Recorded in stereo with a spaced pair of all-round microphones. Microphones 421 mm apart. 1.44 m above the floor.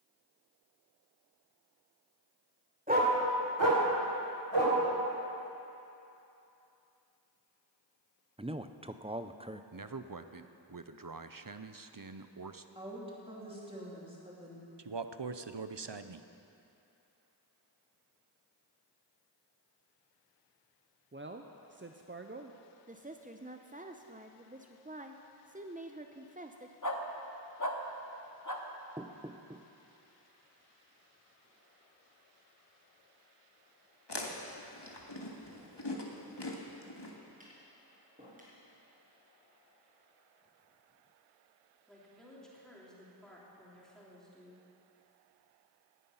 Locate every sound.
2.9 s a dog barking: 20° right (ahead or behind), 2 m; by 4.8 s 70° right (ahead or behind), 3.5 m
8.4 s a man speaking: 15° right (ahead or behind), 0.5 m
9.7 s a man speaking: 50° right (ahead or behind), 0.6 m
12.8 s a woman speaking: 10° right (ahead or behind), 3 m
14.8 s a man speaking: 70° right (ahead or behind), 0.6 m
21.1 s a man speaking: 25° right (ahead or behind), 0.5 m
22.9 s a woman speaking: 20° right (ahead or behind), 0.5 m
26.8 s a dog barking: 45° left (ahead or behind), 1.1 m
29.0 s knocking: 15° right (ahead or behind), 0.5 m
34.1 s chewing: 70° left (ahead or behind), 1.5 m
37.4 s tapping: 20° right (ahead or behind), 4.5 m
41.9 s a woman speaking: centre (ahead or behind), 3 m